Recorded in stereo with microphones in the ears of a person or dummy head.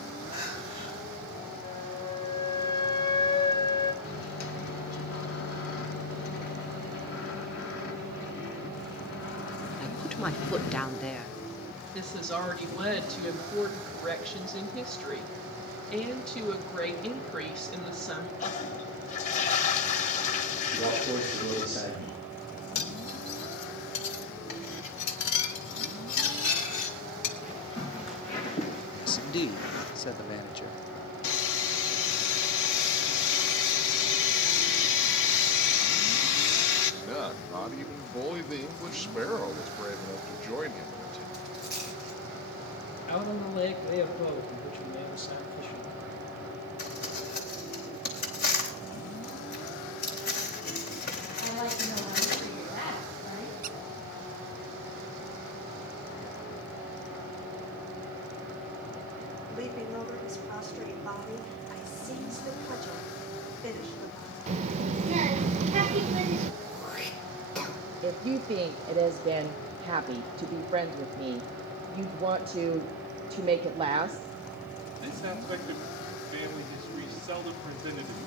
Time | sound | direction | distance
0.3 | crying | 45° left (ahead or behind) | 7 m
1.6 | a flute | 25° left (ahead or behind) | 0.6 m
4.0 | a microwave | 70° left (ahead or behind) | 1.6 m
9.8 | a woman speaking | 5° left (ahead or behind) | 0.6 m
11.9 | a woman speaking | 5° left (ahead or behind) | 2 m
18.4 | a toilet flushing | 35° left (ahead or behind) | 1.7 m
20.7 | a man speaking | 5° left (ahead or behind) | 7 m
22.8 | cutlery clinking | 70° left (ahead or behind) | 2.5 m
27.4 | footsteps | 30° left (ahead or behind) | 5.5 m
28.9 | a man speaking | 25° left (ahead or behind) | 0.5 m
31.2 | sawing | 70° left (ahead or behind) | 1.3 m
37.0 | a man speaking | 5° left (ahead or behind) | 0.8 m
41.3 | a dropped coin | centre (ahead or behind) | 4.5 m
43.1 | a man speaking | 45° left (ahead or behind) | 2.5 m
46.8 | crumpling | 50° left (ahead or behind) | 3.5 m
51.4 | a woman speaking | 25° left (ahead or behind) | 7 m
53.6 | a squeak | 50° right (ahead or behind) | 0.6 m
59.5 | a woman speaking | 5° left (ahead or behind) | 5.5 m
64.5 | a child speaking | 40° right (ahead or behind) | 0.5 m
66.6 | throat clearing | 5° left (ahead or behind) | 3 m
68.0 | a woman speaking | 25° right (ahead or behind) | 0.7 m
75.0 | a man speaking | 25° right (ahead or behind) | 3 m